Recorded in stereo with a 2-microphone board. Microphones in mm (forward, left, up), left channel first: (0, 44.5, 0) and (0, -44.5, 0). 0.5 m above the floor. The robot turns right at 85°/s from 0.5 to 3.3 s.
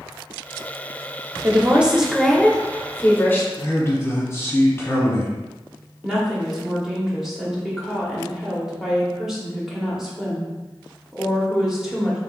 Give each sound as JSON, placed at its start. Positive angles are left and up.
{"t": 1.4, "sound": "a woman speaking", "side_deg": -20, "distance_m": 0.7}
{"t": 3.6, "sound": "a man speaking", "side_deg": 25, "distance_m": 1.1}
{"t": 6.0, "sound": "a woman speaking", "side_deg": -5, "distance_m": 1.1}